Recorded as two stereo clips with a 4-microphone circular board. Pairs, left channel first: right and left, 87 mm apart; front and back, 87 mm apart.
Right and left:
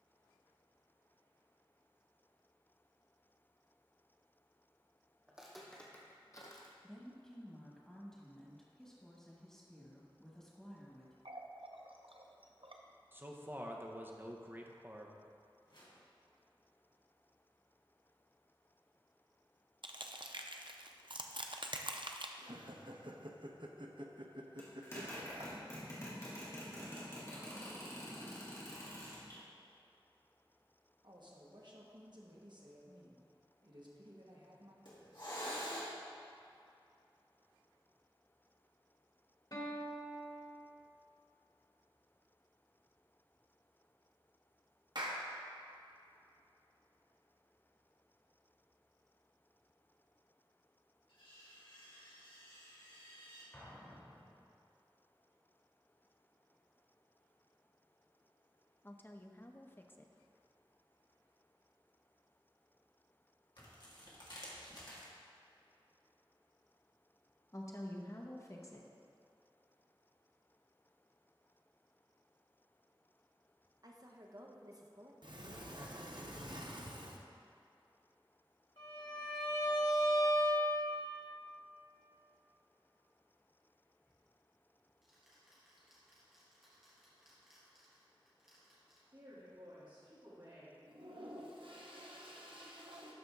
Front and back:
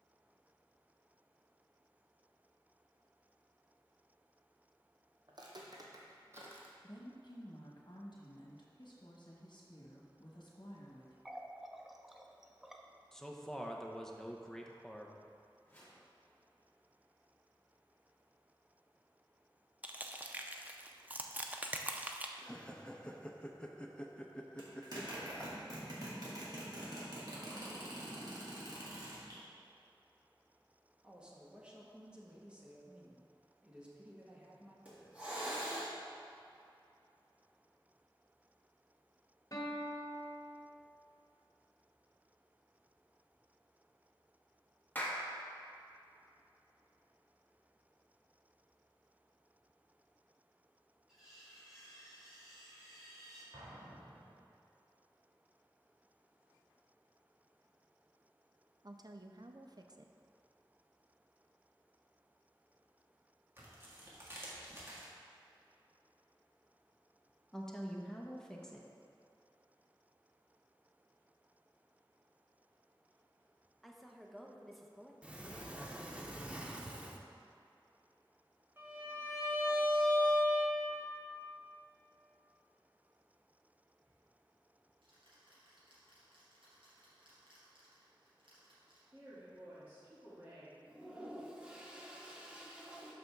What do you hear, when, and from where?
5.3 s footsteps: 165° left, 1.7 m; by 6.7 s 110° right, 1.7 m
6.8 s a woman speaking: 5° right, 1.2 m
11.2 s a running tap: 95° left, 0.6 m
13.1 s a man speaking: 75° left, 0.7 m
15.7 s a whoosh: 75° right, 2.5 m
19.8 s crushing: 110° left, 0.5 m
22.4 s laughter: 75° left, 0.8 m
24.6 s a zipper: 145° right, 2 m
31.0 s a woman speaking: 105° left, 1.4 m
34.9 s a hiss: 110° right, 2.0 m
39.5 s a guitar: 50° right, 1.2 m
45.0 s a clap: 65° left, 1.1 m
51.1 s cutlery clinking: 95° right, 3 m
53.5 s an explosion: 155° right, 1.9 m
58.8 s a woman speaking: 150° right, 0.6 m
63.6 s tearing paper: 120° right, 1.7 m
67.5 s a woman speaking: 80° right, 1.0 m
73.8 s a woman speaking: 90° left, 0.8 m
75.2 s a sliding door: 105° left, 0.7 m
78.8 s a violin: 115° right, 1.8 m
84.0 s ticking: 175° left, 3 m
89.1 s a woman speaking: 120° left, 2 m
90.9 s a toilet flushing: 100° left, 1.1 m